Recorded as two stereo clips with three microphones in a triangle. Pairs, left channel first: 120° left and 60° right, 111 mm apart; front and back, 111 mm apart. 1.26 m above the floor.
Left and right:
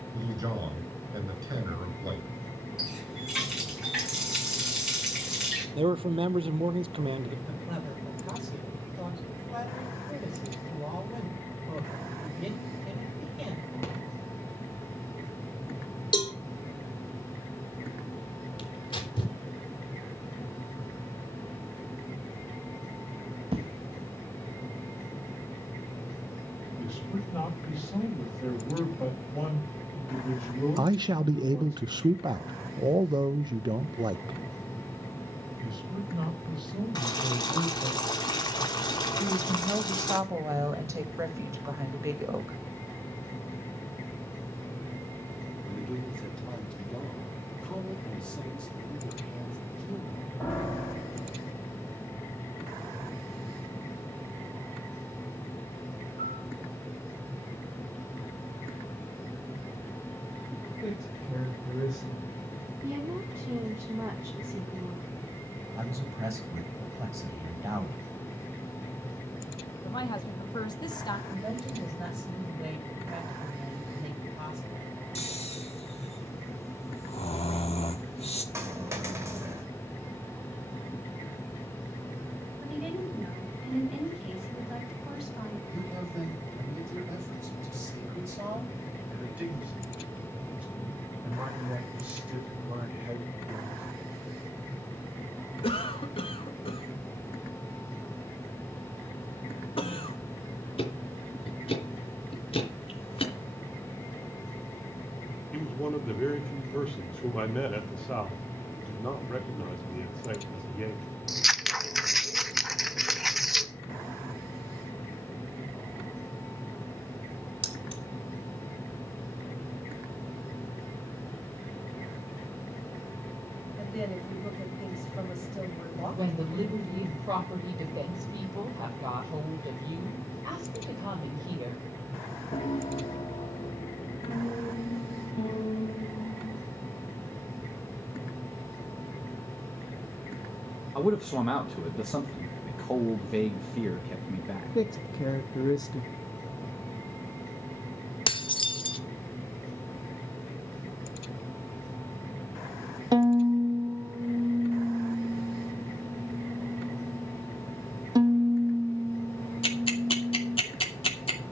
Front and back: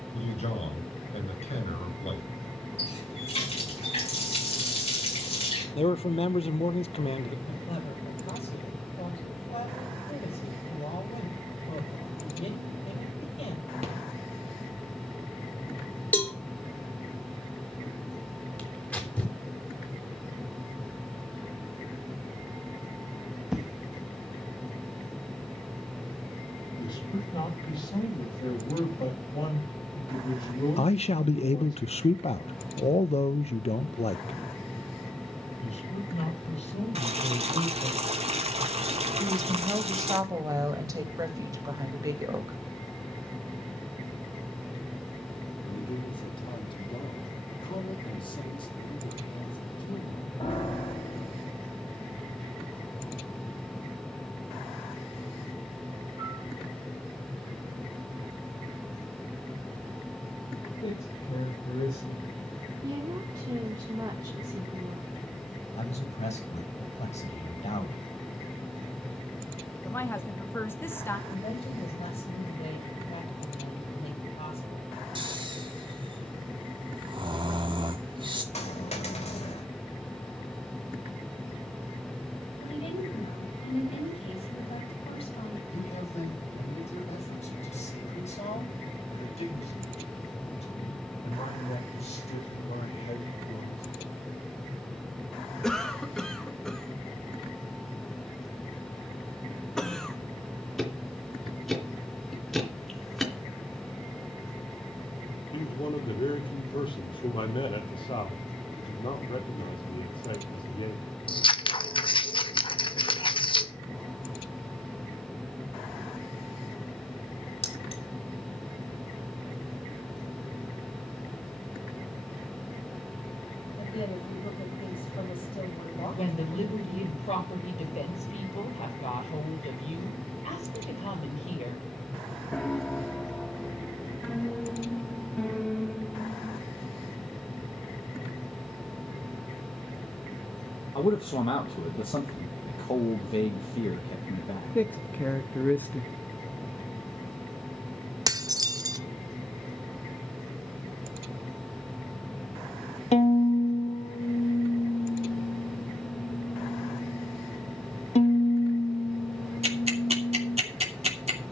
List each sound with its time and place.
0.1 s a man speaking: 5° right, 6.5 m
2.8 s a running tap: 25° left, 7.5 m
5.8 s a man speaking: 25° right, 0.6 m
7.5 s a man speaking: 25° left, 6.5 m
13.8 s a rattle: 175° right, 3 m
16.1 s a cowbell: 75° left, 2.5 m
18.6 s tearing paper: 75° left, 4 m
23.5 s an explosion: 95° right, 1.3 m
26.8 s a man speaking: 40° left, 5.5 m
30.8 s a man speaking: 15° right, 0.6 m
35.6 s a man speaking: 10° right, 4.5 m
37.0 s boiling: 170° left, 1.6 m
39.2 s a woman speaking: 125° right, 2.5 m
45.6 s a man speaking: 40° left, 3.5 m
50.4 s a piano: 35° left, 5.5 m
56.2 s a piano: 150° left, 4.5 m
60.8 s a man speaking: 40° left, 5.5 m
62.8 s a woman speaking: 130° right, 2 m
65.8 s a man speaking: 5° left, 8.5 m
69.8 s a woman speaking: 70° left, 1.9 m
71.3 s a woman speaking: 25° left, 8.5 m
75.2 s snoring: 140° left, 1.5 m
78.5 s a dropped coin: 5° left, 3 m
82.6 s a woman speaking: 25° left, 8.5 m
85.7 s a man speaking: 5° left, 8 m
89.1 s a man speaking: 15° left, 7 m
95.6 s a cough: 85° left, 2.5 m
100.8 s ticking: 90° left, 3.5 m
105.5 s a man speaking: 40° left, 4.5 m
111.3 s scissors: 30° left, 0.8 m
117.6 s keys jangling: 25° right, 2 m
123.8 s a woman speaking: 35° left, 5.5 m
126.1 s a woman speaking: 5° right, 6.5 m
132.5 s a piano: 85° left, 0.8 m
140.9 s a man speaking: 35° left, 1.5 m
144.8 s a man speaking: 70° left, 0.8 m
148.3 s dishes clattering: 135° left, 0.7 m
153.1 s a violin: 5° right, 1.0 m
159.6 s ticking: 155° left, 2.5 m